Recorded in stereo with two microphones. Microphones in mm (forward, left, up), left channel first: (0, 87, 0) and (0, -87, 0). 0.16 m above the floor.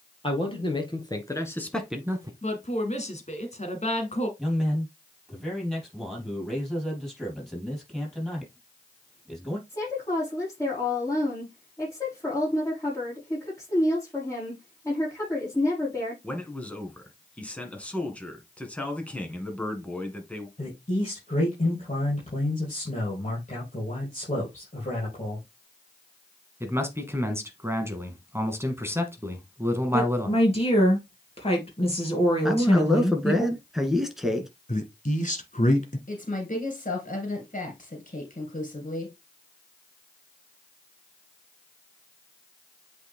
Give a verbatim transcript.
I wanted to make him think that I suspected nothing. But poor Missus Bates had a bad cold. Young men, the very next one who raises a disturbance in this camp tonight is going... Santa Claus lives there all alone, except for Old Mother Hubbard, who cooks the meals for him, and her cupboard is never bare. When it was over, he sent a soldier to tell the king and the bird boy that they... The east great inclined plains of snow marked out the wide slopes of Radipole. It must be commenced gradually, almost imperceptibly, little by little. My dear, piped Missus Oriole. I want a loaf of bread, a yeast cake. The east great... It's my biggest self-evident fact, said Kate conclusively.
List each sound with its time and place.
0.2 s a man speaking: 30° left (ahead or behind), 3 m; by 2.3 s 25° right (ahead or behind), 1.0 m
2.4 s a woman speaking: 40° left (ahead or behind), 1.5 m
4.4 s a man speaking: centre (ahead or behind), 4.5 m
9.7 s a woman speaking: 20° left (ahead or behind), 5 m
16.2 s a man speaking: 5° left (ahead or behind), 1.6 m
20.6 s a man speaking: 45° left (ahead or behind), 4.5 m
26.6 s a man speaking: 15° right (ahead or behind), 1.3 m
29.9 s a woman speaking: 35° left (ahead or behind), 3.5 m
32.5 s a man speaking: centre (ahead or behind), 1.5 m
34.7 s a man speaking: 45° left (ahead or behind), 1.5 m
36.1 s a woman speaking: 50° left (ahead or behind), 2.5 m